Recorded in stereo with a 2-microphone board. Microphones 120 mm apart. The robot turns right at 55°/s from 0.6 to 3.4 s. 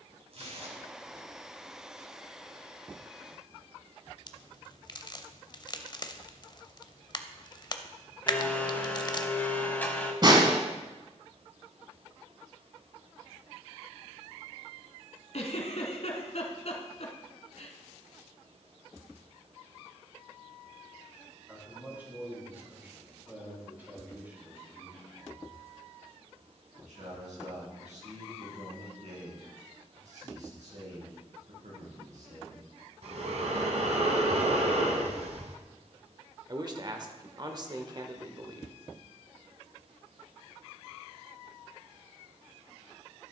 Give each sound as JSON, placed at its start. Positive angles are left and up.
{"t": 0.3, "sound": "tearing paper", "side_deg": -55, "distance_m": 2.5}
{"t": 4.3, "sound": "a crack", "side_deg": 35, "distance_m": 0.6}
{"t": 8.3, "sound": "a blender", "side_deg": 15, "distance_m": 1.0}
{"t": 10.2, "sound": "a snare drum", "side_deg": -35, "distance_m": 1.1}
{"t": 15.3, "sound": "a giggle", "side_deg": 60, "distance_m": 1.2}
{"t": 21.5, "sound": "a man speaking", "side_deg": -15, "distance_m": 4.0}
{"t": 26.8, "sound": "a man speaking", "side_deg": -75, "distance_m": 3.5}
{"t": 33.0, "sound": "breathing", "side_deg": -65, "distance_m": 1.5}
{"t": 36.5, "sound": "a man speaking", "side_deg": -35, "distance_m": 1.0}